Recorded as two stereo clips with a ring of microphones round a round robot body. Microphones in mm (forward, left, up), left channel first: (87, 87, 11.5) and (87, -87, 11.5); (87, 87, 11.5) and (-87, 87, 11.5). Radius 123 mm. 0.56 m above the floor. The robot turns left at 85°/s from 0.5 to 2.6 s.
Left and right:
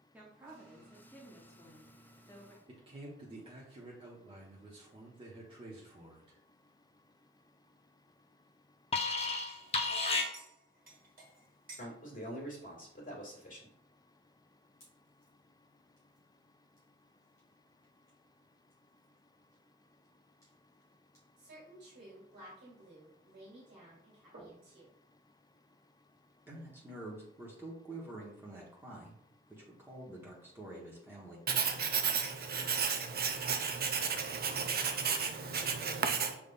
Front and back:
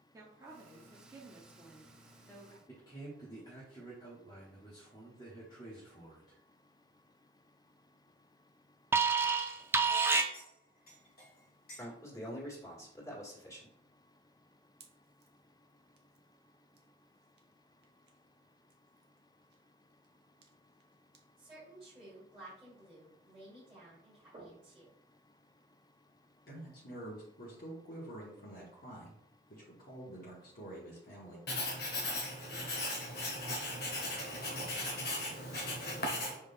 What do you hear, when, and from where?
0.1 s a woman speaking: 150° right, 0.6 m; by 2.6 s 30° left, 0.6 m
2.7 s a man speaking: 55° right, 1.0 m
8.9 s an alarm: 110° left, 0.6 m
10.3 s cutlery clinking: 55° right, 1.6 m
11.8 s a man speaking: 70° left, 1.9 m
14.8 s a pop: 165° left, 0.8 m
21.4 s a woman speaking: 100° right, 2 m
24.3 s knocking: 120° right, 2.0 m
26.5 s a man speaking: 15° right, 1.1 m
31.5 s writing: 55° right, 0.6 m